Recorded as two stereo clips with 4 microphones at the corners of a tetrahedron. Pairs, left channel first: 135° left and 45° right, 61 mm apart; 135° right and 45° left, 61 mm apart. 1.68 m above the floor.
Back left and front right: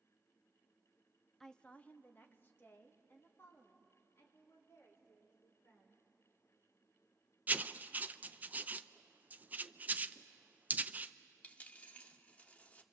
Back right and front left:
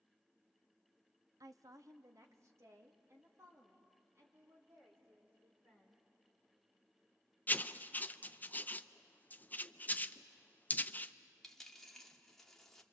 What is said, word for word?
I saw him the next day and the following, and we were very soon to be friends.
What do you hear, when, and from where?
1.4 s a woman speaking: 50° left, 0.6 m; by 6.0 s 90° left, 6.5 m
7.5 s writing: 90° right, 0.5 m
11.4 s a dropped coin: 150° left, 1.3 m